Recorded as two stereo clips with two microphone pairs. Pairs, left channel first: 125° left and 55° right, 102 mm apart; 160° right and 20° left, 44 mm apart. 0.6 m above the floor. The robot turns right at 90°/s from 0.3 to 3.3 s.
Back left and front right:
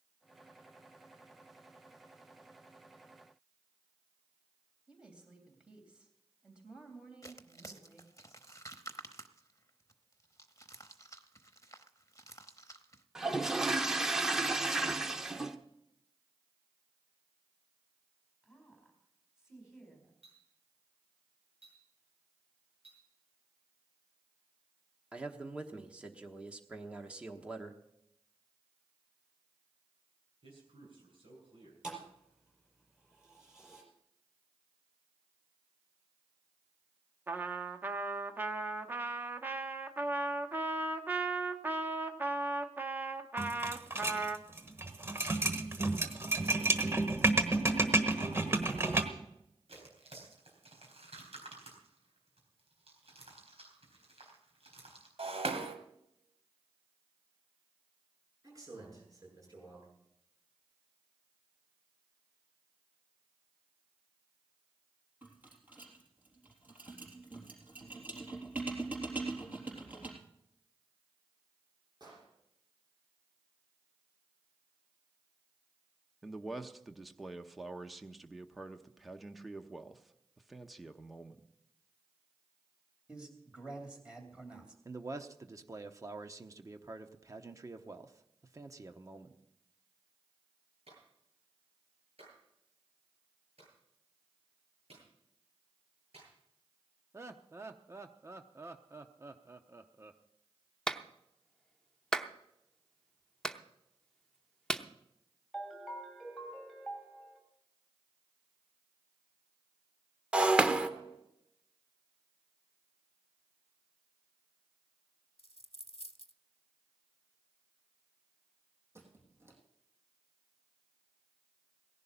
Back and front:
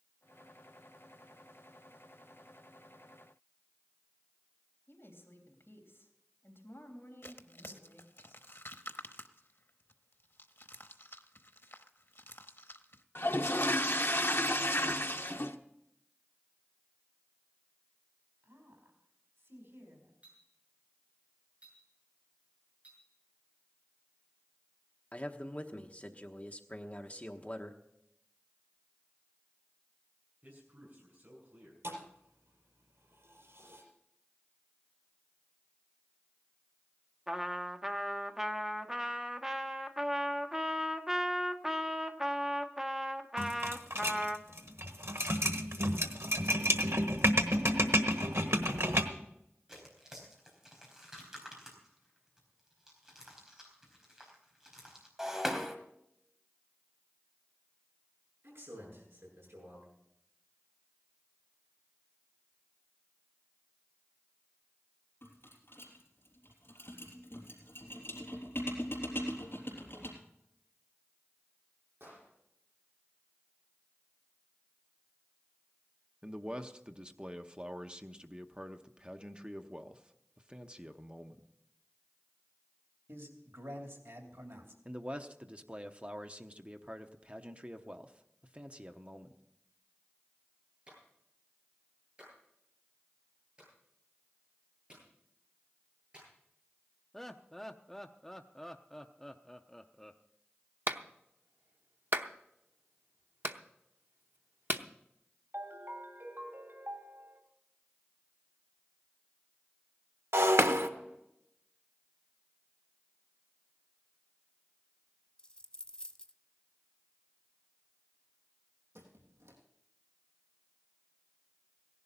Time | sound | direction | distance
4.9 | a woman speaking | 135° right | 3.5 m
7.2 | tearing paper | straight behind | 0.8 m
13.2 | a toilet flushing | 140° right | 0.8 m
18.4 | a woman speaking | 25° left | 4.5 m
20.2 | a clink | 35° right | 6.5 m
25.1 | a man speaking | 125° right | 1.1 m
30.4 | a man speaking | 25° right | 6.5 m
31.8 | a thud | 30° left | 5 m
37.3 | a trumpet | 40° right | 0.9 m
43.4 | a rattle | 10° left | 1.2 m
49.7 | tearing paper | 60° right | 4 m
55.2 | breaking glass | 60° right | 1.6 m
58.4 | a man speaking | straight ahead | 7.5 m
65.2 | a rattle | 130° right | 3.5 m
72.0 | an explosion | 10° right | 8.5 m
76.2 | a man speaking | 35° left | 0.8 m
83.1 | a man speaking | 25° left | 3 m
84.8 | a man speaking | 20° right | 0.9 m
90.9 | a clap | 45° right | 10 m
97.1 | laughter | 85° right | 0.6 m
100.9 | a clap | 45° left | 0.7 m
105.5 | a ringtone | 30° left | 2.5 m
110.3 | breaking glass | 25° left | 0.8 m
115.4 | a dropped coin | 135° left | 0.8 m
119.0 | a squeak | 10° left | 3.5 m